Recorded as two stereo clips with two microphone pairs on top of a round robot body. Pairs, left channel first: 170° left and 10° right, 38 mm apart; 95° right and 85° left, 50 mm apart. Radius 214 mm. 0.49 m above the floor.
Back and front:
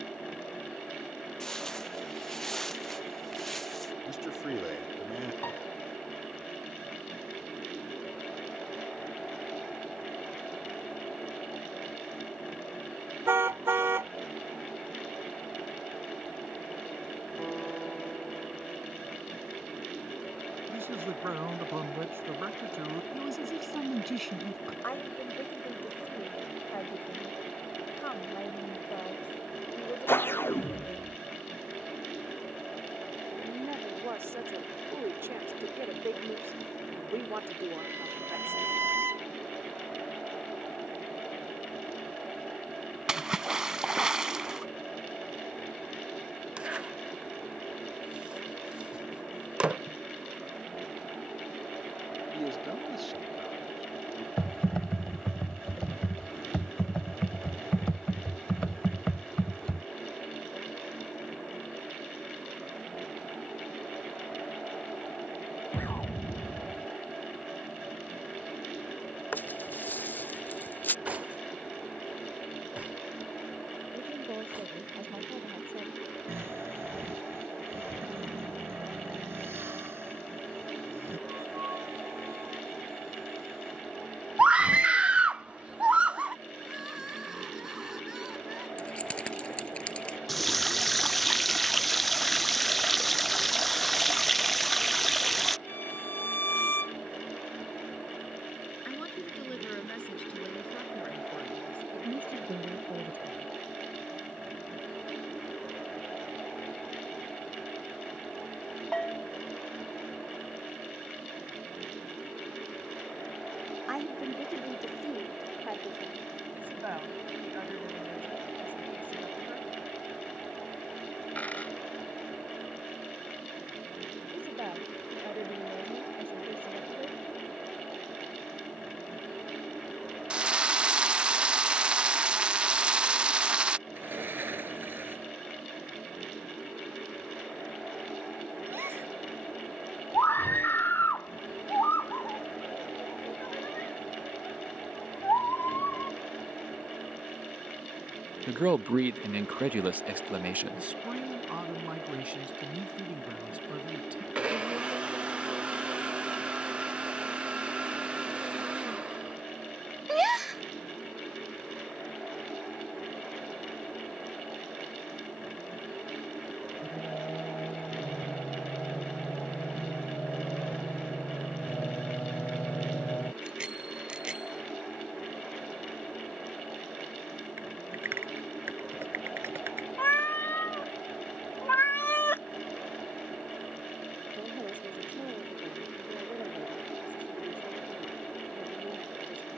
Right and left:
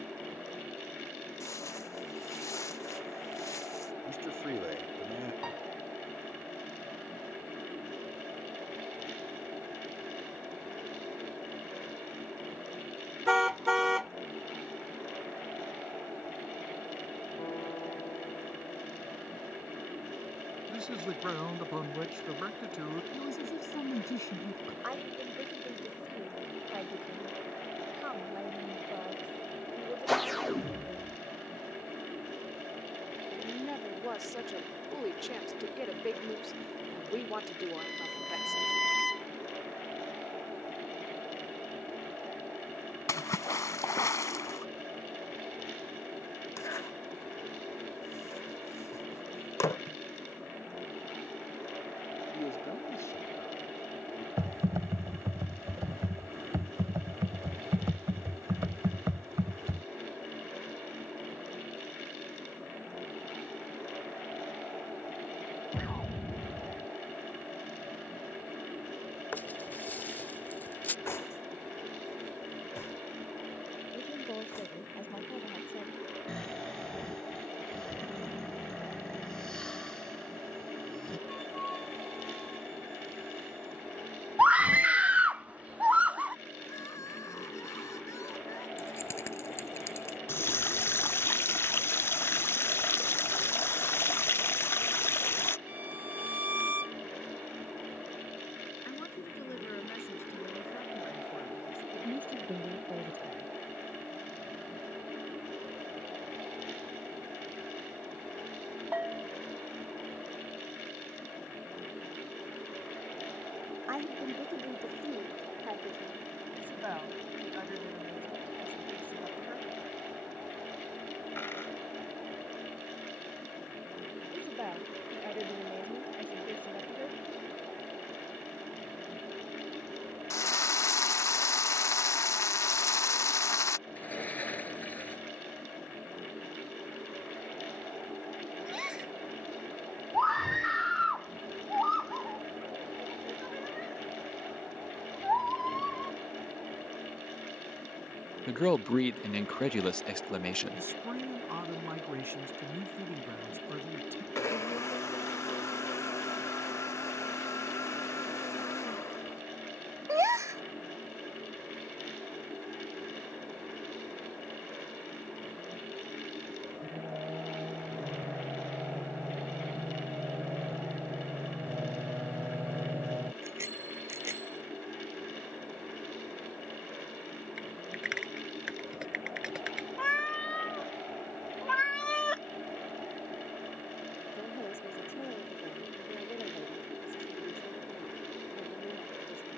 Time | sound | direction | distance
1.4 | footsteps | 115° right | ?
4.1 | a man speaking | 70° left | ?
5.4 | a piano | 150° left | ?
13.3 | a car horn | 5° left | ?
17.4 | a guitar | 110° right | ?
20.7 | a man speaking | 10° left | ?
23.1 | a woman speaking | 100° right | ?
24.8 | a woman speaking | 150° left | ?
30.1 | a whoosh | 170° left | ?
33.3 | a woman speaking | 5° right | ?
37.8 | a violin | 5° right | ?
43.1 | a splash | 85° right | ?
46.6 | a zipper | 75° right | ?
52.3 | a man speaking | 100° right | ?
54.4 | typing on a keyboard | 100° left | ?
65.7 | an explosion | 160° right | ?
69.3 | a rattle | 150° right | ?
71.0 | cutlery clinking | 60° right | ?
73.9 | a woman speaking | 45° right | ?
76.3 | snoring | 20° right | ?
81.3 | a flute | 15° right | ?
84.4 | a scream | 45° left | ?
86.6 | crying | 85° right | ?
88.8 | keys jangling | 130° right | ?
90.3 | a running tap | 115° right | ?
95.7 | a violin | 140° left | ?
98.8 | a woman speaking | 130° right | ?
101.9 | a woman speaking | 35° left | ?
108.9 | a bell | 120° left | ?
113.9 | a woman speaking | 75° left | ?
116.5 | a woman speaking | 35° left | ?
121.3 | a dropped coin | 140° right | ?
124.3 | a woman speaking | 25° left | ?
130.3 | a drill | 75° right | ?
133.9 | a sliding door | 40° right | ?
138.7 | a gasp | 10° left | ?
140.1 | a scream | 175° left | ?
148.5 | a man speaking | 15° right | ?
150.8 | a man speaking | 45° left | ?
154.3 | a blender | 70° right | ?
160.1 | a gasp | 75° left | ?
166.8 | singing | 130° left | ?
173.4 | a bicycle bell | 55° left | ?
177.6 | typing on a keyboard | 10° left | ?
180.0 | a cat meowing | 170° right | ?
184.3 | a woman speaking | 55° right | ?